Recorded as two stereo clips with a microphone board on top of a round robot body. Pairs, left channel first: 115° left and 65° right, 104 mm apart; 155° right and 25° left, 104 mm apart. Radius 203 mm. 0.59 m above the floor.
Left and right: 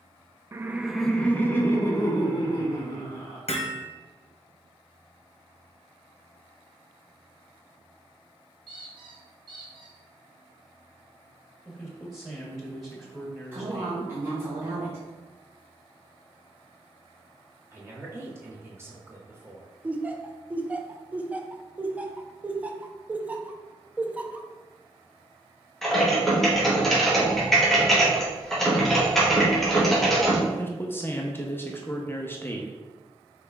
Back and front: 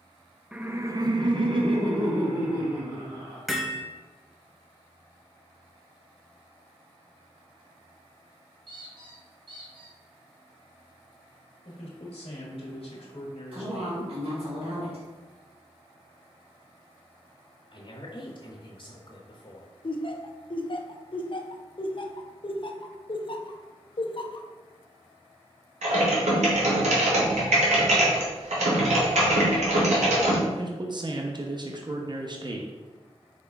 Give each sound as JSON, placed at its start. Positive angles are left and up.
{"t": 0.5, "sound": "laughter", "azimuth_deg": -50, "distance_m": 0.7}
{"t": 3.5, "sound": "hammering", "azimuth_deg": 110, "distance_m": 0.9}
{"t": 8.7, "sound": "a squeak", "azimuth_deg": -20, "distance_m": 1.1}
{"t": 11.7, "sound": "a man speaking", "azimuth_deg": -155, "distance_m": 1.6}
{"t": 13.5, "sound": "a woman speaking", "azimuth_deg": 0, "distance_m": 1.9}
{"t": 17.7, "sound": "a woman speaking", "azimuth_deg": -130, "distance_m": 1.7}
{"t": 19.8, "sound": "laughter", "azimuth_deg": -140, "distance_m": 0.8}
{"t": 25.8, "sound": "typing on a keyboard", "azimuth_deg": 25, "distance_m": 0.8}
{"t": 30.5, "sound": "a man speaking", "azimuth_deg": 50, "distance_m": 0.7}